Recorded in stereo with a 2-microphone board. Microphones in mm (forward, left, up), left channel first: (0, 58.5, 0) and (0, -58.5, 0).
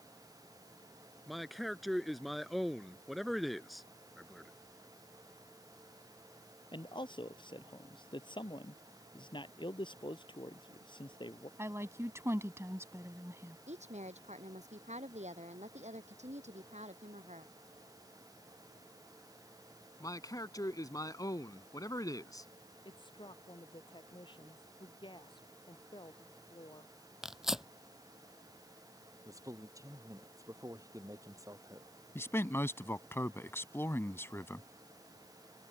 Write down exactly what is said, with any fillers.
My character is my own, whatever it is, I blurted. And also, said Holmes, that someone is not ill-disposed towards you, since they work. I like you twenty times better than him. Each marriage partner must be proud of the other, and let the other continue to be proud of him or her. My character is my own, whatever it is. It struck one of the technicians, who gasped and fell to the floor. It was fully ten minutes before he could make himself heard. He spent most of October exploring this river.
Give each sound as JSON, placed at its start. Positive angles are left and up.
{"t": 1.3, "sound": "a man speaking", "side_deg": 0}
{"t": 6.7, "sound": "a man speaking", "side_deg": 45}
{"t": 11.6, "sound": "a woman speaking", "side_deg": -25}
{"t": 13.7, "sound": "a woman speaking", "side_deg": -80}
{"t": 20.0, "sound": "a man speaking", "side_deg": 30}
{"t": 22.9, "sound": "a woman speaking", "side_deg": 45}
{"t": 27.2, "sound": "tearing paper", "side_deg": -5}
{"t": 29.2, "sound": "a man speaking", "side_deg": -30}
{"t": 32.1, "sound": "a man speaking", "side_deg": 20}